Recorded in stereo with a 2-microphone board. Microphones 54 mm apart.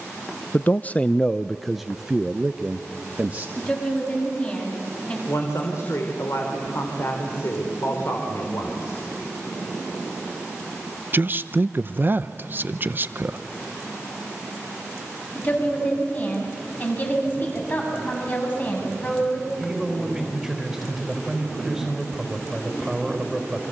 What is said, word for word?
But don't say no because you fear a licking. And he took me within his hand. And once on the street, the lad would come back and see, all talking at once. Just think of that, said Jessica. He took me within his hand, and giving his feet a thump upon the yellow sand, his rose. Evil would be introduced into the flame-producing republic by the power of reflection.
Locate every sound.
0.5 s a man speaking: 30° left (ahead or behind), 0.6 m; by 3.5 s 25° right (ahead or behind), 1.4 m
3.6 s a woman speaking: 30° left (ahead or behind), 8 m
5.3 s a woman speaking: 55° left (ahead or behind), 3.5 m
11.1 s a man speaking: 40° right (ahead or behind), 0.8 m
15.3 s a woman speaking: 35° left (ahead or behind), 6 m
19.6 s a man speaking: centre (ahead or behind), 4 m